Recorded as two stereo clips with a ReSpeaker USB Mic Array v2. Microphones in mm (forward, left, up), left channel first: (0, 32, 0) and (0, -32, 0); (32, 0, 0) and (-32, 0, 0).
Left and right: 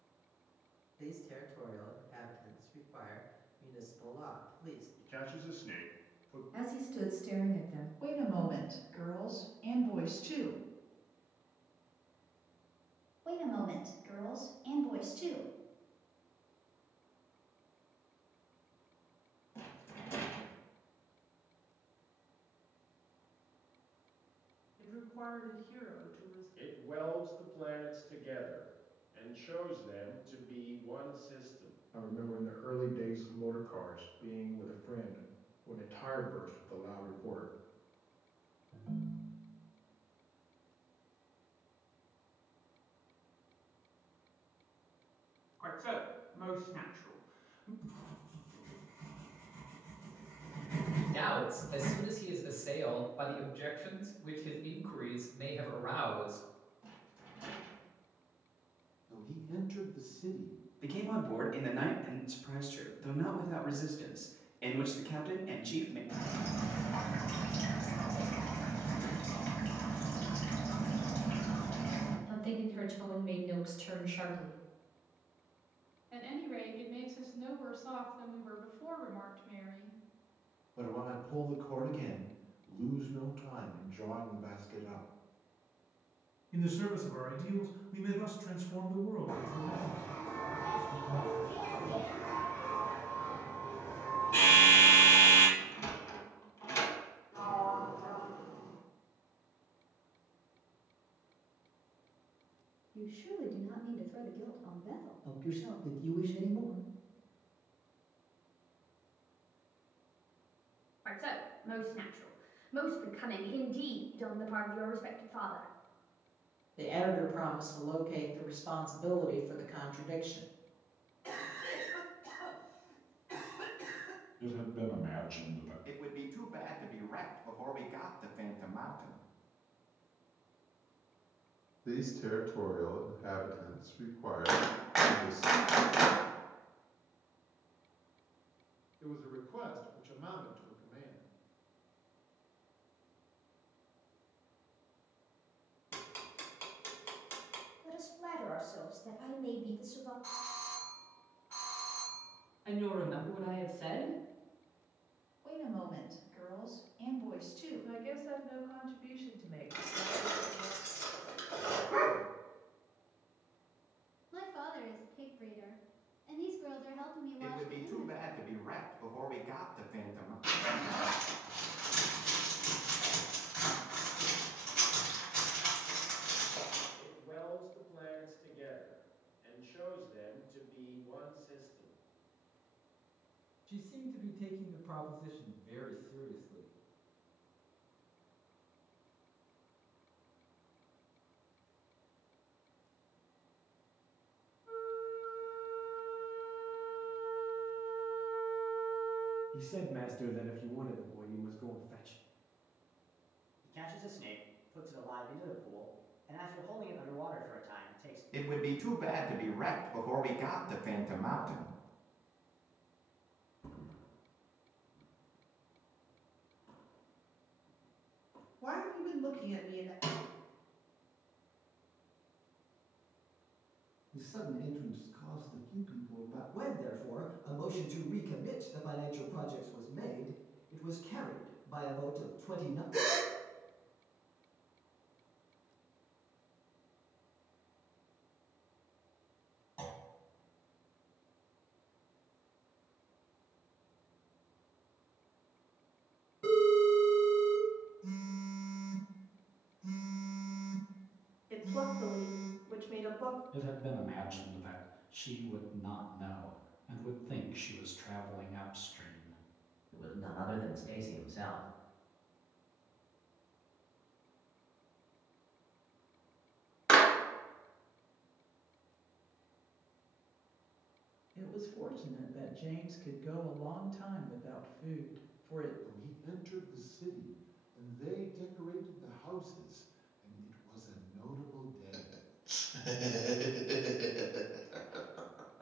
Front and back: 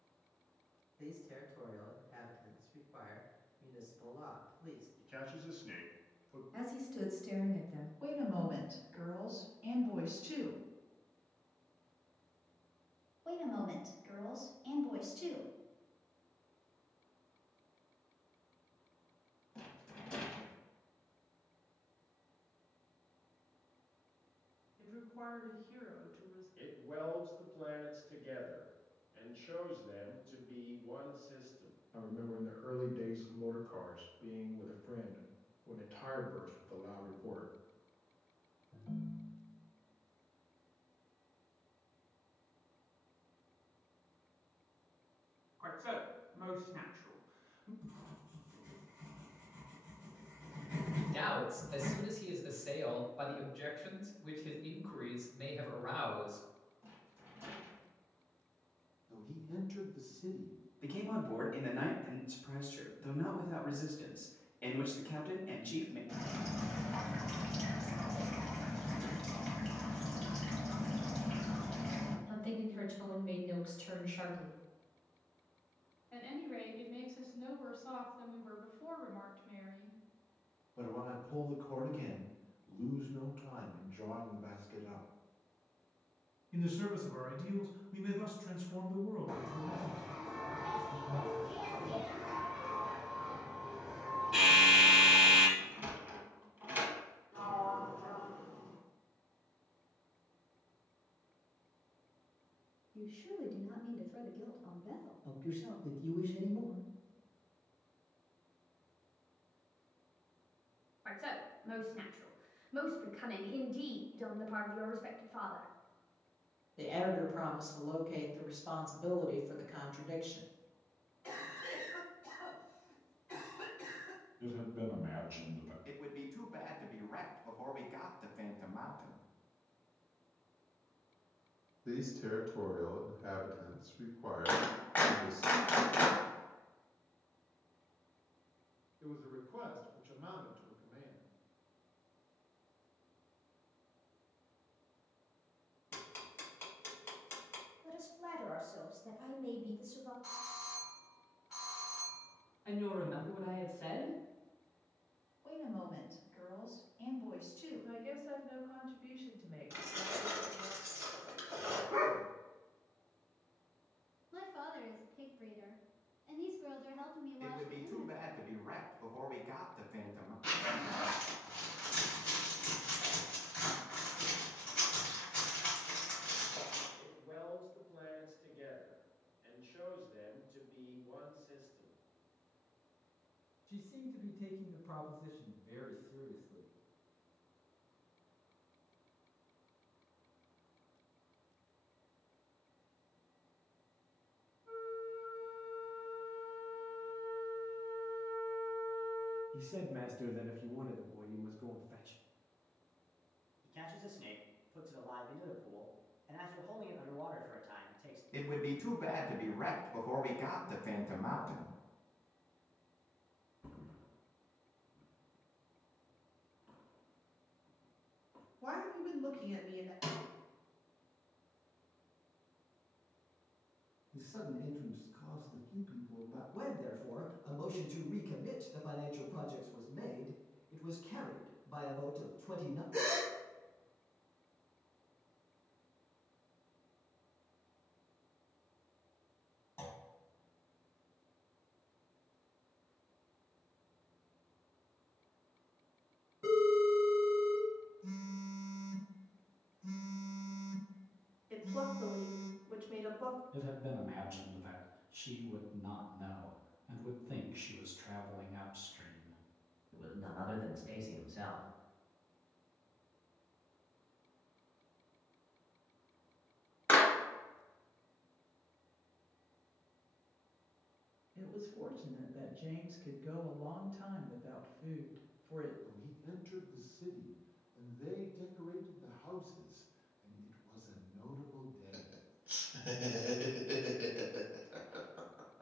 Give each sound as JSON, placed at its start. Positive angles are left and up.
{"t": 1.0, "sound": "a man speaking", "azimuth_deg": -175, "distance_m": 1.6}
{"t": 5.0, "sound": "a man speaking", "azimuth_deg": 110, "distance_m": 1.1}
{"t": 6.5, "sound": "a woman speaking", "azimuth_deg": -90, "distance_m": 0.9}
{"t": 8.0, "sound": "a woman speaking", "azimuth_deg": 135, "distance_m": 1.8}
{"t": 13.2, "sound": "a woman speaking", "azimuth_deg": -105, "distance_m": 1.0}
{"t": 19.6, "sound": "a rattle", "azimuth_deg": 65, "distance_m": 0.7}
{"t": 24.8, "sound": "a woman speaking", "azimuth_deg": 85, "distance_m": 1.7}
{"t": 26.6, "sound": "a man speaking", "azimuth_deg": -25, "distance_m": 1.2}
{"t": 31.9, "sound": "a man speaking", "azimuth_deg": 60, "distance_m": 1.1}
{"t": 38.7, "sound": "a ringtone", "azimuth_deg": -25, "distance_m": 0.5}
{"t": 45.6, "sound": "a woman speaking", "azimuth_deg": 165, "distance_m": 1.7}
{"t": 47.8, "sound": "writing", "azimuth_deg": 135, "distance_m": 1.5}
{"t": 51.0, "sound": "a man speaking", "azimuth_deg": 85, "distance_m": 1.3}
{"t": 56.8, "sound": "a rattle", "azimuth_deg": -145, "distance_m": 1.4}
{"t": 59.1, "sound": "a man speaking", "azimuth_deg": -80, "distance_m": 1.1}
{"t": 60.8, "sound": "a man speaking", "azimuth_deg": 25, "distance_m": 1.2}
{"t": 66.1, "sound": "dripping", "azimuth_deg": 70, "distance_m": 1.0}
{"t": 72.3, "sound": "a woman speaking", "azimuth_deg": -20, "distance_m": 1.3}
{"t": 76.1, "sound": "a woman speaking", "azimuth_deg": -25, "distance_m": 1.0}
{"t": 80.8, "sound": "a man speaking", "azimuth_deg": 10, "distance_m": 1.0}
{"t": 86.5, "sound": "a man speaking", "azimuth_deg": 70, "distance_m": 2.0}
{"t": 89.3, "sound": "a bell", "azimuth_deg": 100, "distance_m": 0.5}
{"t": 95.6, "sound": "a sliding door", "azimuth_deg": 125, "distance_m": 0.6}
{"t": 97.3, "sound": "a sliding door", "azimuth_deg": 60, "distance_m": 1.1}
{"t": 102.9, "sound": "a woman speaking", "azimuth_deg": -75, "distance_m": 1.0}
{"t": 105.2, "sound": "a man speaking", "azimuth_deg": 25, "distance_m": 1.1}
{"t": 111.0, "sound": "a woman speaking", "azimuth_deg": 105, "distance_m": 1.1}
{"t": 116.8, "sound": "a woman speaking", "azimuth_deg": -105, "distance_m": 1.2}
{"t": 121.2, "sound": "a cough", "azimuth_deg": 55, "distance_m": 1.7}
{"t": 124.4, "sound": "a man speaking", "azimuth_deg": 160, "distance_m": 1.3}
{"t": 125.8, "sound": "a man speaking", "azimuth_deg": -80, "distance_m": 1.2}
{"t": 131.8, "sound": "a man speaking", "azimuth_deg": 80, "distance_m": 1.0}
{"t": 134.4, "sound": "a clap", "azimuth_deg": -10, "distance_m": 0.8}
{"t": 139.0, "sound": "a man speaking", "azimuth_deg": -165, "distance_m": 1.0}
{"t": 145.9, "sound": "ticking", "azimuth_deg": 45, "distance_m": 0.9}
{"t": 147.8, "sound": "a woman speaking", "azimuth_deg": -165, "distance_m": 1.6}
{"t": 150.2, "sound": "a doorbell", "azimuth_deg": 100, "distance_m": 1.6}
{"t": 152.7, "sound": "a woman speaking", "azimuth_deg": 10, "distance_m": 1.8}
{"t": 155.4, "sound": "a woman speaking", "azimuth_deg": 5, "distance_m": 1.5}
{"t": 157.8, "sound": "a woman speaking", "azimuth_deg": -145, "distance_m": 1.0}
{"t": 159.7, "sound": "keys jangling", "azimuth_deg": 140, "distance_m": 1.3}
{"t": 161.9, "sound": "a dog barking", "azimuth_deg": -170, "distance_m": 0.7}
{"t": 164.3, "sound": "a woman speaking", "azimuth_deg": 130, "distance_m": 0.9}
{"t": 167.4, "sound": "a man speaking", "azimuth_deg": -145, "distance_m": 1.3}
{"t": 170.4, "sound": "a zipper", "azimuth_deg": 30, "distance_m": 1.4}
{"t": 177.0, "sound": "a man speaking", "azimuth_deg": 125, "distance_m": 1.2}
{"t": 183.7, "sound": "a man speaking", "azimuth_deg": -15, "distance_m": 1.5}
{"t": 194.7, "sound": "a flute", "azimuth_deg": 50, "distance_m": 1.8}
{"t": 199.5, "sound": "a man speaking", "azimuth_deg": 140, "distance_m": 1.0}
{"t": 203.6, "sound": "a man speaking", "azimuth_deg": -115, "distance_m": 1.3}
{"t": 208.3, "sound": "a man speaking", "azimuth_deg": -5, "distance_m": 1.6}
{"t": 213.6, "sound": "a thud", "azimuth_deg": 115, "distance_m": 1.1}
{"t": 218.6, "sound": "a woman speaking", "azimuth_deg": 105, "distance_m": 1.1}
{"t": 220.0, "sound": "a snare drum", "azimuth_deg": 95, "distance_m": 1.7}
{"t": 224.1, "sound": "a man speaking", "azimuth_deg": 15, "distance_m": 1.8}
{"t": 226.5, "sound": "a man speaking", "azimuth_deg": 65, "distance_m": 1.9}
{"t": 232.9, "sound": "a gasp", "azimuth_deg": -165, "distance_m": 1.4}
{"t": 239.8, "sound": "a clunk", "azimuth_deg": 35, "distance_m": 0.7}
{"t": 246.4, "sound": "a phone ringing", "azimuth_deg": 155, "distance_m": 1.6}
{"t": 248.0, "sound": "a phone buzzing", "azimuth_deg": -135, "distance_m": 1.2}
{"t": 251.5, "sound": "a woman speaking", "azimuth_deg": -130, "distance_m": 1.4}
{"t": 253.5, "sound": "a man speaking", "azimuth_deg": 155, "distance_m": 1.7}
{"t": 259.9, "sound": "a man speaking", "azimuth_deg": 95, "distance_m": 1.4}
{"t": 266.9, "sound": "a clap", "azimuth_deg": 25, "distance_m": 0.9}
{"t": 271.4, "sound": "a woman speaking", "azimuth_deg": 165, "distance_m": 1.0}
{"t": 275.8, "sound": "a man speaking", "azimuth_deg": 10, "distance_m": 1.1}
{"t": 281.9, "sound": "laughter", "azimuth_deg": 175, "distance_m": 1.1}